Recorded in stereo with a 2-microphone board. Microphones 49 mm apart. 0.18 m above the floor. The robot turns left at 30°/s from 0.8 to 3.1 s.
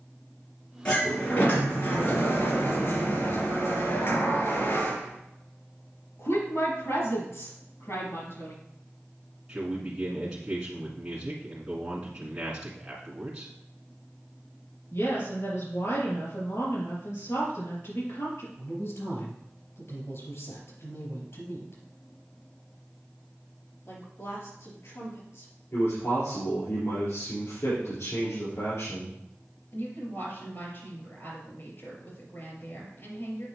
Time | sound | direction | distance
0.8 | a sliding door | 160° left | 2.5 m
6.2 | a woman speaking | 65° left (ahead or behind) | 3.5 m
9.5 | a man speaking | 15° right (ahead or behind) | 1.8 m
14.9 | a woman speaking | 70° left (ahead or behind) | 4 m
18.6 | a man speaking | 65° left (ahead or behind) | 4 m
23.9 | a woman speaking | 70° left (ahead or behind) | 3.5 m
25.7 | a man speaking | 70° left (ahead or behind) | 4 m
29.7 | a woman speaking | 50° left (ahead or behind) | 4 m